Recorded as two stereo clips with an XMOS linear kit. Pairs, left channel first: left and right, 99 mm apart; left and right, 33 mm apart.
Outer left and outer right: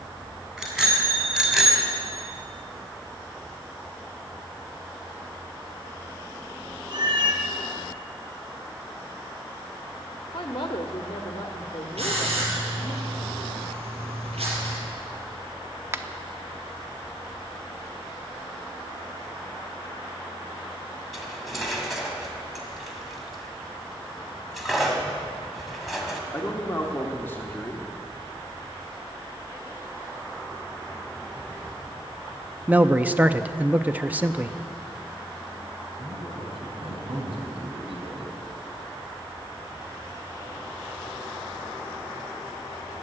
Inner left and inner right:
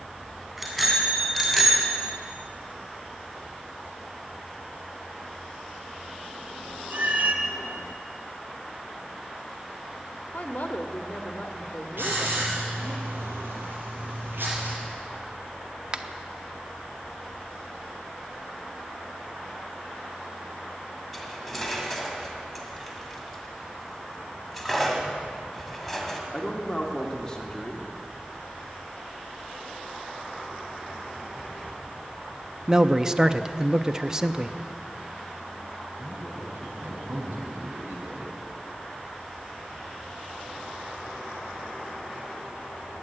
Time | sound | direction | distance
0.6 | a bicycle bell | 5° right (ahead or behind) | 4 m
6.9 | a cat meowing | 50° right (ahead or behind) | 2 m
10.3 | a woman speaking | 60° left (ahead or behind) | 1.1 m
12.0 | a hiss | 80° right | 5.5 m
15.9 | a finger snap | 25° right (ahead or behind) | 0.8 m
21.1 | cutlery clinking | centre (ahead or behind) | 2.5 m
26.3 | a man speaking | 20° left (ahead or behind) | 1.6 m
32.7 | a man speaking | 15° right (ahead or behind) | 0.5 m
36.0 | a man speaking | 75° right (ahead or behind) | 4 m